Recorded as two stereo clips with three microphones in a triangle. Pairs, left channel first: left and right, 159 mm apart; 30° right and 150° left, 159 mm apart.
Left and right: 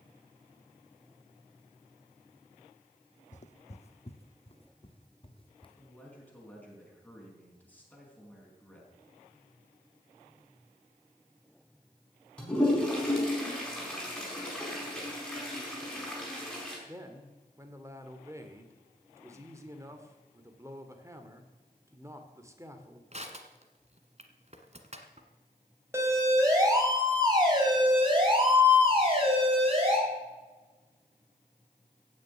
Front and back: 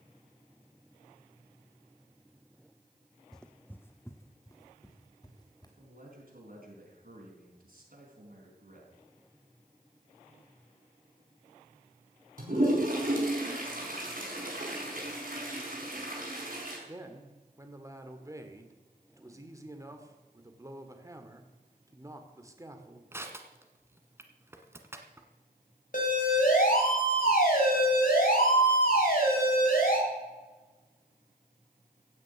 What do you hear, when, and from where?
3.3 s footsteps: 55° left, 0.9 m; by 5.7 s 30° left, 2.5 m
5.8 s a man speaking: 170° left, 4.5 m
12.4 s a toilet flushing: 175° left, 4.5 m
16.9 s a man speaking: 150° right, 1.8 m
23.1 s crushing: 135° right, 1.5 m
25.9 s a siren: 20° right, 3.5 m; by 30.0 s 40° right, 5 m